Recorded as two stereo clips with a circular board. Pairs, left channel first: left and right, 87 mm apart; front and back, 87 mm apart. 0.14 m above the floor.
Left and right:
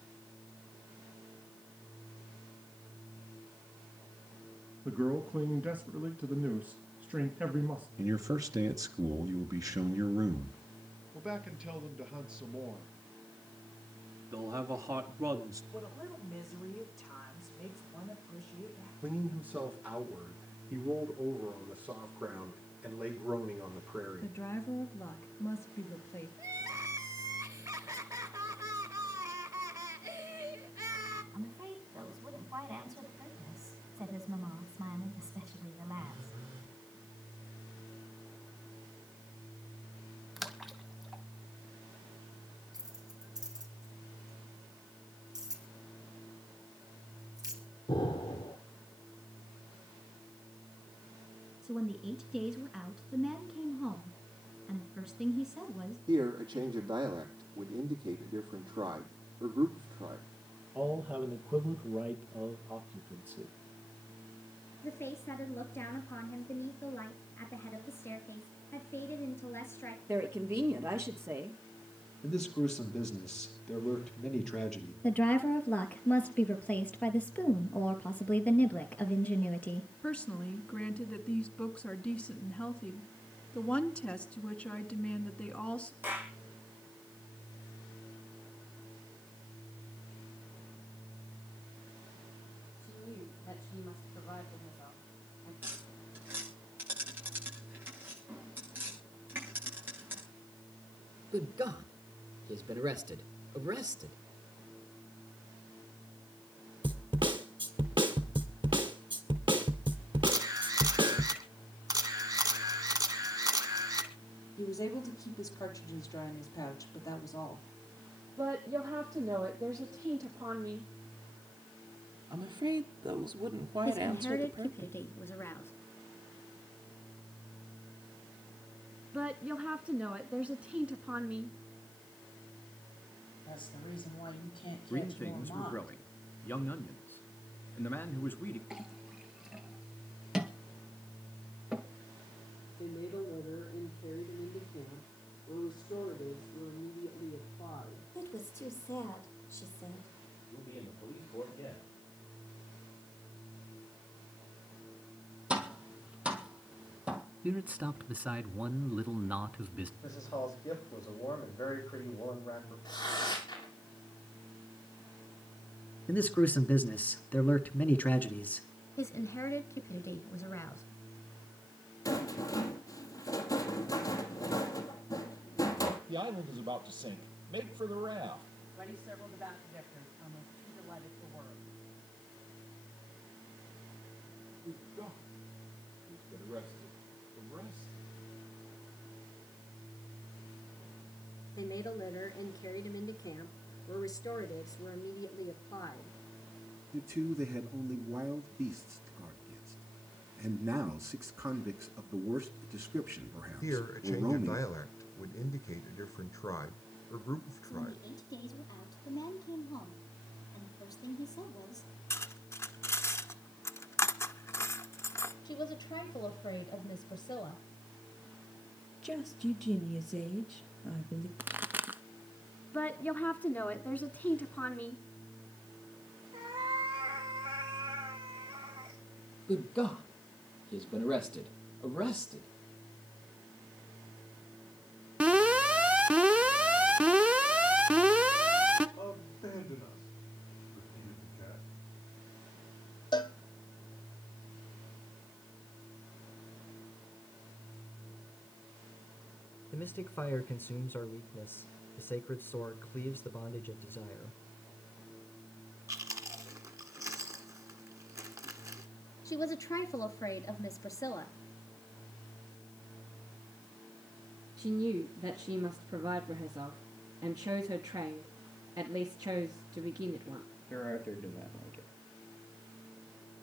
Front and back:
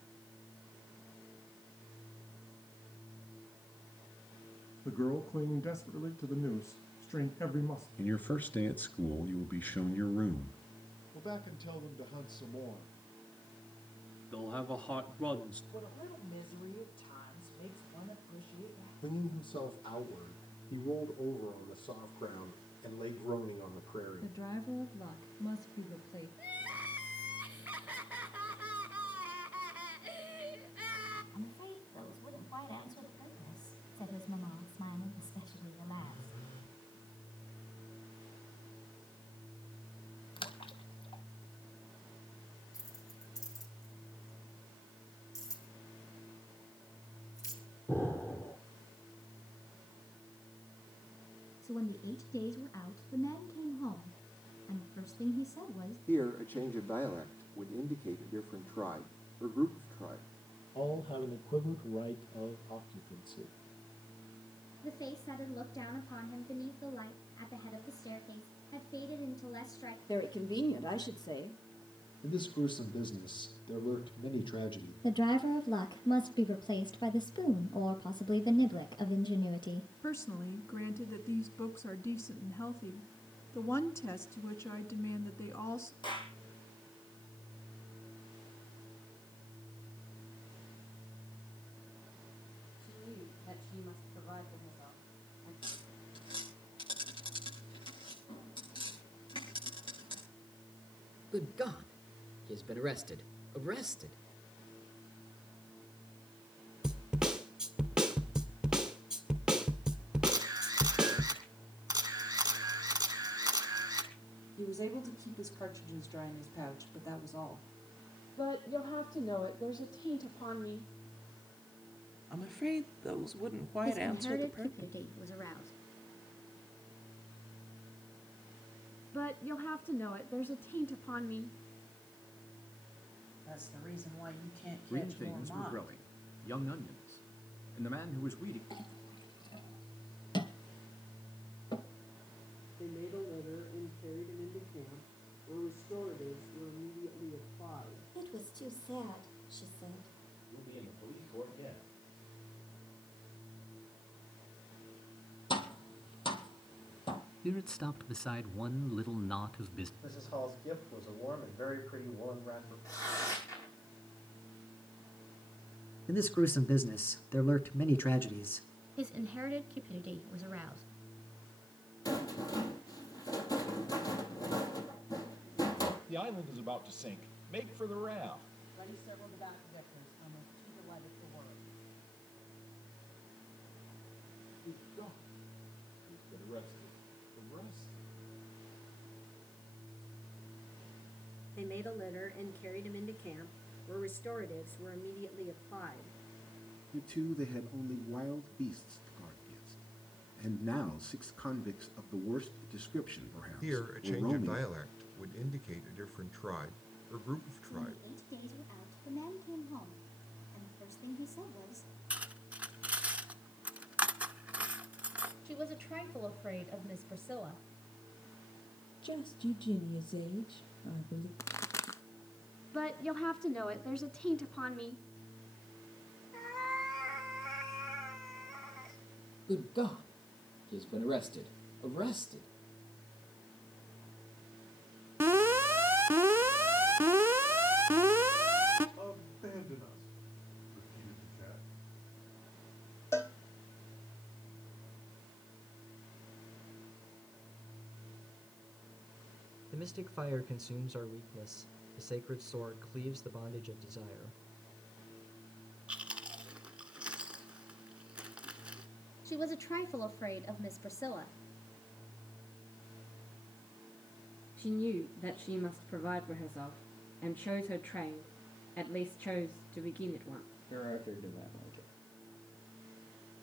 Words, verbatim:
The girl, clinging desperately to the noose, strained every muscle. In your first day at school, you will be shown your room. Go back and tell them to hunt some more. They'll have a hot runs. What a little misery at times makes one appreciate that. Flinging himself outward, he rolled over on the soft ground and lay groaning on the prairie. The driver of luck must be replaced. I'm afraid those wouldn't quite answer the purpose, said his mamma, smiling especially relaxed. So when the eight days were out, the man came home, and the first thing he said was, "Here, a change of dialect would indicate a different tribe, or group of tribes. All have an equivalent right of occupancy." The face that had looked down upon him beneath the light at the head of the staircase had faded into less striking. Very convenient, I should say. In this gruesome business, there lurked many tragedies. The driver of luck must be replaced by the spoon, or possibly the niblick of ingenuity. Personally, granted that these books are decent and healthy, the one test to which I demand that they all... She knew that she must provide for herself. Good God! He's been arrested. Arrested. He was able to keep his cartridges dry in his pouch, but that was all. But you'll have to know it. There's a taint upon me. I'm afraid those wouldn't quite answer the purpose. His inherited cupidity was aroused. But you'll have to know it. There's a taint upon me. That's the reason why you can't catch Green things were growing, young onions, and the man who was weeding. They made a litter and carried him into camp, where restoratives were immediately applied. It was too sad, she said. You'll be in the police court yet. Here it stopped beside one little knot of business. Missus Hall's gift was a warm and very pretty woolen wrapper. In this gruesome business, there lurked many tragedies. His inherited cupidity was aroused. The island is about to sink. Make for the raft. Ready several of the back projectors. I'm delighted for work. Good God. He's been arrested. They made a litter and carried him into camp, where restoratives were immediately applied. Hitherto they had only wild beasts to guard against, and now six convicts of the worst description, perhaps. Here, a change of dialect would indicate a different tribe, or group of tribes. When the eight days were out, the man came home, and the first thing he said was, she was a trifle afraid of Miss Priscilla. Just Eugenia's age, I believe. But you'll have to know it. There's a taint upon me. Good God. He's been arrested. Arrested. Abandon us, repeated the cat. The mystic fire consumes our weakness. The sacred sword cleaves the bondage of desire. She was a trifle afraid of Miss Priscilla. She knew that she must provide for herself, and chose her trade, at least chose to begin at one. Her character did not like it.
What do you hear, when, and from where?
4.8 s a man speaking: 30° right, 1.9 m
8.0 s a man speaking: 60° right, 1.9 m
11.1 s a man speaking: 10° right, 3 m
14.3 s a man speaking: 70° right, 2.5 m
15.7 s a woman speaking: straight ahead, 8.5 m
19.0 s a man speaking: 20° right, 7 m
24.2 s a woman speaking: 35° left, 2.5 m
26.4 s crying: 115° right, 1.6 m
31.3 s a woman speaking: 35° right, 9.5 m
36.0 s a phone buzzing: 60° right, 5.5 m
40.4 s a splash: straight ahead, 1.1 m
42.7 s keys jangling: 45° right, 4.5 m
47.9 s an explosion: 65° left, 2.5 m
51.6 s a woman speaking: 10° right, 1.9 m
56.1 s a man speaking: 65° right, 4.5 m
60.8 s a man speaking: 20° right, 3.5 m
64.8 s a woman speaking: 30° left, 3 m
70.1 s a woman speaking: 35° right, 3.5 m
72.2 s a man speaking: 5° left, 3.5 m
75.0 s a woman speaking: 20° left, 2.5 m
80.0 s a woman speaking: 20° left, 1.6 m
86.0 s a clap: 25° right, 5.5 m
92.8 s a woman speaking: 25° left, 9 m
95.6 s tapping: 20° right, 7 m
101.3 s a man speaking: 95° right, 2 m
106.8 s a snare drum: 100° right, 2.0 m
110.3 s a camera shutter: 130° right, 1.5 m
114.6 s a woman speaking: 45° left, 4 m
118.4 s a woman speaking: 40° right, 6 m
122.3 s a woman speaking: 90° right, 2.0 m
123.8 s a woman speaking: 40° left, 1.5 m
129.1 s a woman speaking: 30° right, 1.2 m
133.5 s a woman speaking: 70° left, 6 m
134.9 s a man speaking: 40° left, 1.6 m
138.7 s a clink: 10° right, 1.5 m
142.8 s a woman speaking: 55° left, 4.5 m
148.2 s a woman speaking: 30° left, 5 m
150.5 s a man speaking: 30° left, 8.5 m
155.5 s tapping: 15° right, 2 m
157.4 s a man speaking: 70° right, 1.1 m
160.0 s a man speaking: 35° left, 7 m
162.8 s tearing paper: 50° left, 6.5 m
166.1 s a man speaking: 35° left, 1.6 m
169.0 s a woman speaking: 115° left, 1.3 m
172.1 s a rattle: 45° left, 2.5 m
176.1 s a man speaking: 100° right, 3.5 m
178.8 s a woman speaking: 20° right, 9 m
184.6 s a man speaking: 25° right, 7 m
191.6 s a woman speaking: 60° left, 2.5 m
196.9 s a man speaking: 70° right, 1.7 m
203.6 s a man speaking: 90° left, 1.5 m
207.6 s a woman speaking: 50° left, 3.5 m
212.1 s cutlery clinking: 120° left, 0.8 m
215.4 s a woman speaking: 85° left, 1.9 m
219.0 s a woman speaking: straight ahead, 3 m
221.4 s a pop: 35° right, 0.6 m
222.7 s a woman speaking: 65° left, 1.4 m
226.3 s a cat meowing: 85° right, 3.5 m
229.5 s a man speaking: 10° left, 4 m
235.2 s an alarm: 150° right, 0.8 m
239.0 s a man speaking: 45° left, 6.5 m
243.1 s a cowbell: 60° left, 1.5 m
249.7 s a man speaking: 110° left, 1.2 m
255.9 s chewing: 110° right, 1.3 m
259.2 s a woman speaking: 45° left, 1.9 m
264.6 s a woman speaking: 65° right, 1.9 m
270.7 s a man speaking: 20° left, 3.5 m